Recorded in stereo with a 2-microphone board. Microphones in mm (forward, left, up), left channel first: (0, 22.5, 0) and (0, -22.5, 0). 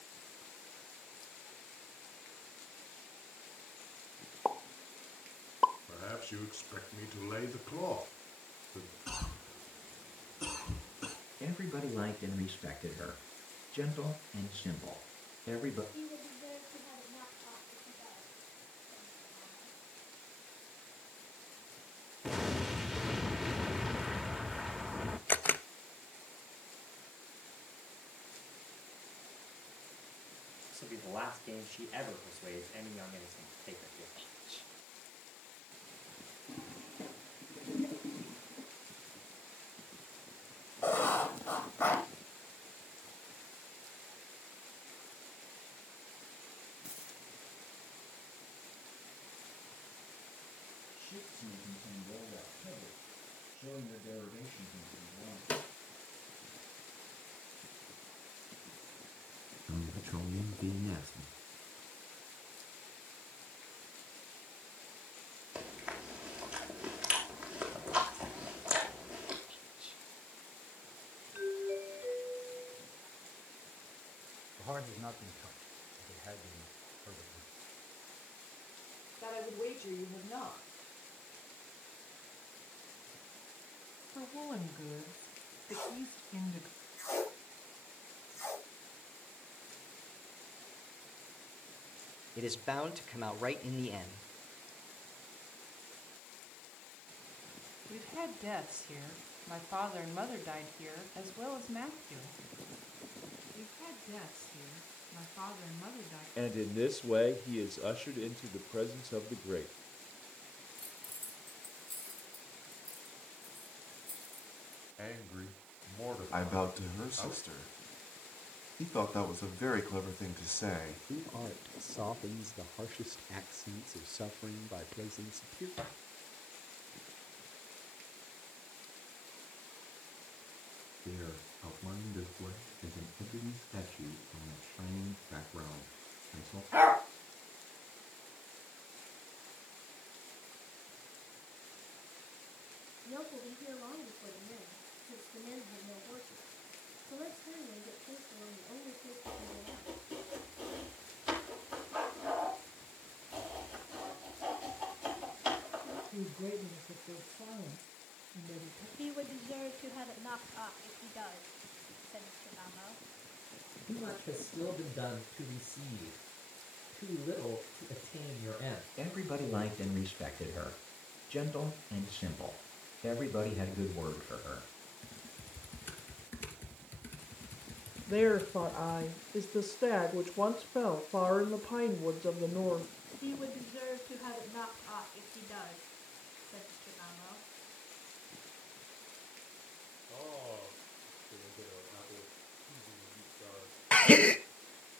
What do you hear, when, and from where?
4.5 s a pop: centre (ahead or behind), 0.6 m
5.9 s a man speaking: 75° left (ahead or behind), 4.5 m
9.1 s a cough: 5° left (ahead or behind), 4 m
11.4 s a man speaking: 25° left (ahead or behind), 4.5 m
15.9 s a woman speaking: 65° left (ahead or behind), 7 m
22.2 s an explosion: 5° right (ahead or behind), 0.9 m
25.3 s a camera shutter: 45° left (ahead or behind), 0.6 m
30.7 s a man speaking: 5° right (ahead or behind), 7 m
34.2 s whispering: 10° right (ahead or behind), 1.4 m
36.5 s a toilet flushing: 60° left (ahead or behind), 5.5 m
40.8 s writing: 60° left (ahead or behind), 3 m
46.9 s a dropped coin: 15° right (ahead or behind), 8.5 m
50.9 s a man speaking: 70° left (ahead or behind), 7.5 m
55.5 s a snare drum: 25° left (ahead or behind), 1.6 m
59.7 s a man speaking: 55° right (ahead or behind), 3 m
65.5 s chewing: 20° right (ahead or behind), 3.5 m
69.5 s whispering: 25° right (ahead or behind), 1.1 m
71.3 s a doorbell: 50° right (ahead or behind), 3 m
74.6 s a man speaking: 30° right (ahead or behind), 1.7 m
79.2 s a woman speaking: 80° left, 7.5 m
84.2 s a woman speaking: 35° left (ahead or behind), 2.5 m
85.7 s tape being pulled: 80° left, 7.5 m
92.4 s a man speaking: 10° right (ahead or behind), 1.3 m
97.9 s a woman speaking: 25° right (ahead or behind), 1.9 m
103.5 s a woman speaking: 20° left (ahead or behind), 3 m
106.4 s a man speaking: 5° left (ahead or behind), 1.0 m
110.8 s keys jangling: 5° left (ahead or behind), 7 m
115.0 s a man speaking: 10° right (ahead or behind), 2.0 m
116.3 s a man speaking: 55° left (ahead or behind), 2.5 m
121.1 s a man speaking: 15° right (ahead or behind), 1.0 m
125.8 s a thud: 20° right (ahead or behind), 6.5 m
131.1 s a man speaking: 15° right (ahead or behind), 3.5 m
136.7 s a dog barking: 50° right (ahead or behind), 3.5 m
143.1 s a woman speaking: 10° right (ahead or behind), 4 m
149.2 s chopping: 10° right (ahead or behind), 8.5 m
156.1 s a woman speaking: 55° right (ahead or behind), 6.5 m
159.0 s a woman speaking: 10° right (ahead or behind), 2 m
163.9 s a man speaking: 55° left (ahead or behind), 9 m
169.0 s a man speaking: 20° left (ahead or behind), 2 m
175.0 s typing on a keyboard: 55° left (ahead or behind), 2.5 m
178.1 s a woman speaking: 5° left (ahead or behind), 1.2 m
183.2 s a woman speaking: 60° left (ahead or behind), 3.5 m
190.1 s a man speaking: 25° right (ahead or behind), 8.5 m
193.9 s a gasp: 30° left (ahead or behind), 1.0 m